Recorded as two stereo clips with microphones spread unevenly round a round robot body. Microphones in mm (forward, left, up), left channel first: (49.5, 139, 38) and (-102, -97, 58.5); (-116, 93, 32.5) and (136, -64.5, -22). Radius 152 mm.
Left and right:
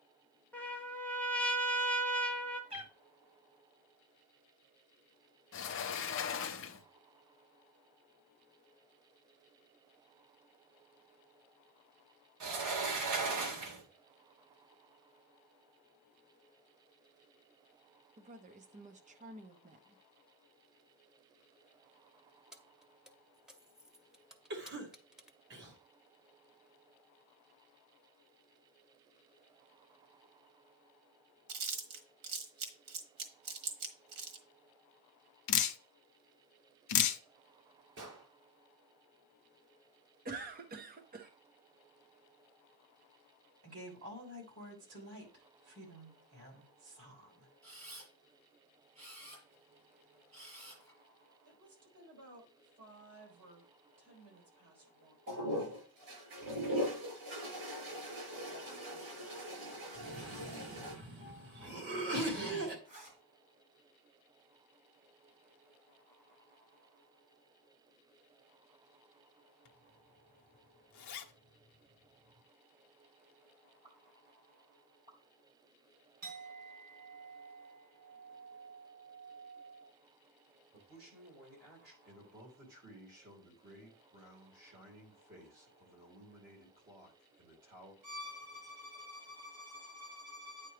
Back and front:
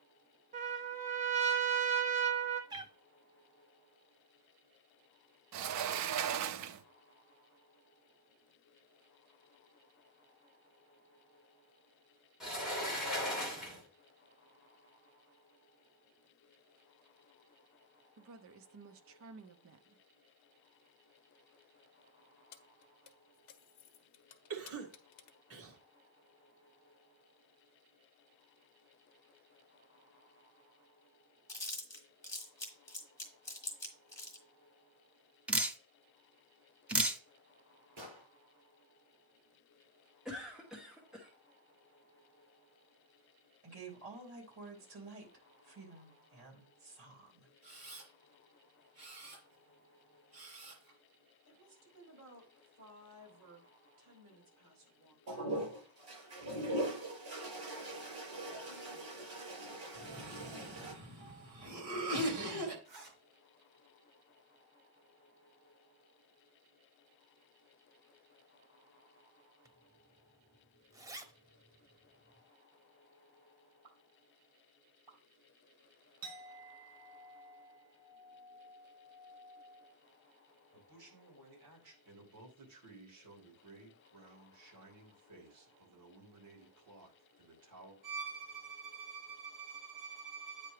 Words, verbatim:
Your brother is the most charming of men. I gave all thy chords to light, freedom, and song. It must have been about five or ten minutes past one. Pushing away action, and above the tree showed the great, round, shining face of an illuminated clock in the tower.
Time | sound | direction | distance
0.5 | a trumpet | 15° right | 1.0 m
2.7 | a cat meowing | 115° right | 0.6 m
5.5 | a sliding door | 5° left | 0.5 m
12.4 | a sliding door | 115° right | 1.7 m
18.2 | a woman speaking | 60° right | 0.7 m
22.5 | keys jangling | 150° left | 0.8 m
24.5 | a cough | 70° right | 2.0 m
31.5 | chewing | 135° right | 1.5 m
35.5 | dripping | 65° left | 0.6 m
38.0 | an explosion | 70° right | 5.5 m
40.2 | a cough | 95° right | 0.9 m
43.6 | a woman speaking | 80° right | 3 m
47.6 | a camera shutter | 55° right | 5 m
51.5 | a woman speaking | 80° right | 4 m
55.3 | a toilet flushing | 80° right | 5.5 m
59.9 | a cough | 65° right | 3 m
62.9 | a zipper | 60° right | 3.5 m
69.7 | a zipper | 55° left | 0.7 m
73.8 | a pop | 55° right | 3.5 m
76.2 | a clink | 60° right | 4.5 m
80.7 | a man speaking | 65° right | 4.5 m
82.0 | a man speaking | 60° right | 3 m
88.0 | a violin | 85° right | 5.5 m